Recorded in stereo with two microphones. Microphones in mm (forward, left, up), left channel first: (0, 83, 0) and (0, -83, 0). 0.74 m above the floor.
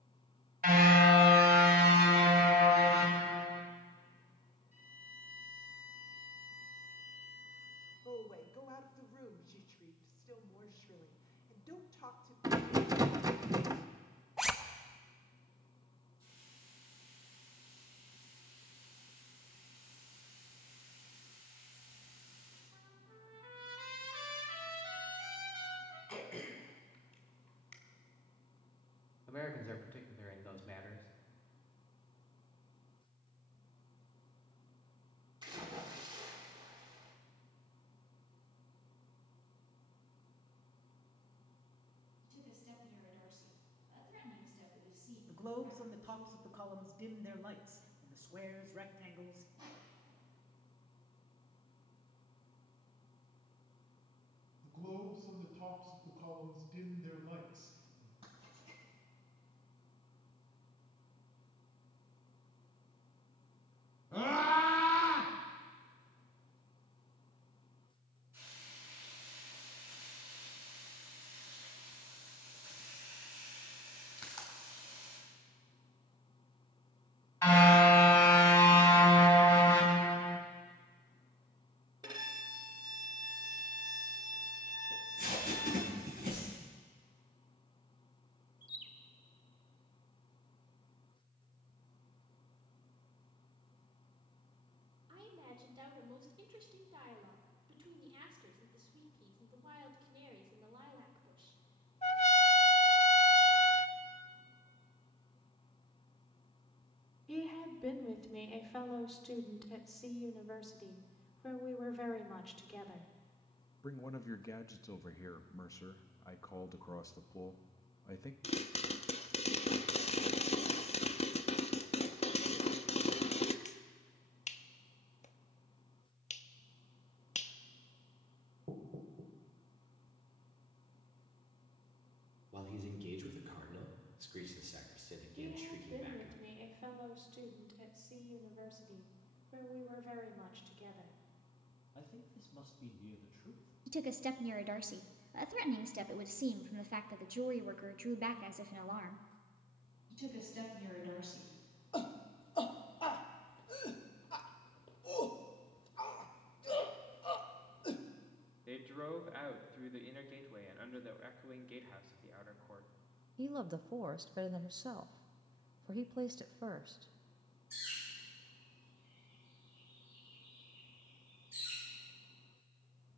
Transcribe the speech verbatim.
Go away, go out of the room, she shrieked, still more shrilly, and don't talk to me. Americans are particular in those matters. Took a step nearer Darcy. A threatening step that we've seen. The globes on the tops of the columns dimmed their lights, and the squares, rectangles. The globes on the tops of the columns dimmed their lights. Ah! Imagined out a most interesting dialogue between the asters and the sweet peas and the wild canaries in the lilac bush. He had been with me a fellow student at C University, where we were very much together. Bring one of your gadgets over here, Mercer, I called across the pool. I think... While he's engaged with the cardinal, screeched the sacristan again, shrieking back at him. He had been with me a fellow student at C University, where we were very much together. I think this must be near the truth. He took a step nearer Darcy, a threatening step it would seem from the fact that the jewelry worker drew back as if in alarm. He took a step nearer Darcy. They drove out through the inner gateway and under the echoing gatehouse of the outer court. He loved the forest better than herself, for he placed it first.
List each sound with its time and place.
0.6 s a car horn: 60° right (ahead or behind), 2 m; by 3.6 s 70° right (ahead or behind), 4 m
4.7 s a violin: 15° right (ahead or behind), 3 m
8.1 s a woman speaking: 20° left (ahead or behind), 1.5 m
12.4 s a rattle: 20° right (ahead or behind), 0.6 m
14.4 s a zipper: centre (ahead or behind), 0.7 m
16.2 s frying: 20° right (ahead or behind), 8.5 m
22.7 s a trumpet: 35° right (ahead or behind), 3 m
26.1 s throat clearing: 10° left (ahead or behind), 2 m
29.3 s a man speaking: 10° left (ahead or behind), 1.7 m
35.4 s a splash: 25° right (ahead or behind), 1.9 m
42.2 s a woman speaking: 50° right (ahead or behind), 7.5 m
45.3 s a man speaking: 15° right (ahead or behind), 1.8 m
49.6 s crushing: 25° right (ahead or behind), 5.5 m
54.6 s a man speaking: 50° right (ahead or behind), 5 m
58.2 s writing: 35° right (ahead or behind), 5 m
64.1 s a scream: 10° left (ahead or behind), 4 m
68.3 s frying: 15° right (ahead or behind), 9 m
74.2 s a pop: 5° left (ahead or behind), 4 m
77.4 s a car horn: 15° left (ahead or behind), 3 m
82.0 s a violin: 25° right (ahead or behind), 2 m
84.9 s tape being pulled: 55° right (ahead or behind), 5.5 m
88.6 s a bird: 30° left (ahead or behind), 1.2 m
95.1 s a woman speaking: 30° right (ahead or behind), 2.5 m
102.0 s a trumpet: 40° left (ahead or behind), 0.6 m
107.3 s a woman speaking: centre (ahead or behind), 2 m
113.8 s a man speaking: 20° left (ahead or behind), 0.6 m
118.4 s a pop: 40° left (ahead or behind), 0.6 m
123.7 s a finger snap: 45° left (ahead or behind), 0.6 m
128.7 s knocking: 70° right (ahead or behind), 1.5 m
132.5 s a man speaking: 45° right (ahead or behind), 2.0 m
135.4 s a woman speaking: 50° right (ahead or behind), 2 m
141.9 s a man speaking: 35° left (ahead or behind), 1.3 m
143.9 s a woman speaking: 60° right (ahead or behind), 0.8 m
150.1 s a woman speaking: 70° right (ahead or behind), 6.5 m
151.9 s a shout: 30° left (ahead or behind), 1.2 m
158.7 s a man speaking: 10° right (ahead or behind), 1.5 m
163.4 s a woman speaking: 25° right (ahead or behind), 0.5 m
167.7 s a bird: 15° right (ahead or behind), 9 m